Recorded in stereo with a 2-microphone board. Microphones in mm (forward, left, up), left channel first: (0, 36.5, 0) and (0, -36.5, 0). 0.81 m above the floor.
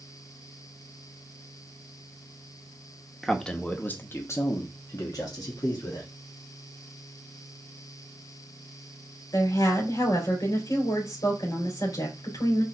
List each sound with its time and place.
3.2 s a man speaking: 5° left (ahead or behind), 0.8 m; by 6.1 s 70° left (ahead or behind), 1.6 m
9.3 s a woman speaking: 65° left (ahead or behind), 3.5 m